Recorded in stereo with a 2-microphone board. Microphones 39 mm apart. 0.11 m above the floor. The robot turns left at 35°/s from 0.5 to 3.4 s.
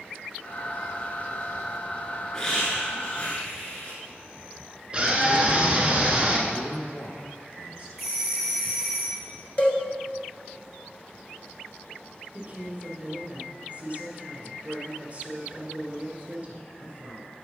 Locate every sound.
2.3 s laughter: 150° left, 1.5 m; by 3.9 s 115° left, 1.5 m
4.9 s a scream: 25° right (ahead or behind), 1.7 m
6.5 s a man speaking: 55° left (ahead or behind), 2.5 m
8.0 s a doorbell: 10° right (ahead or behind), 2.5 m
9.6 s a cowbell: 35° left (ahead or behind), 1.3 m
12.3 s a woman speaking: 35° right (ahead or behind), 1.8 m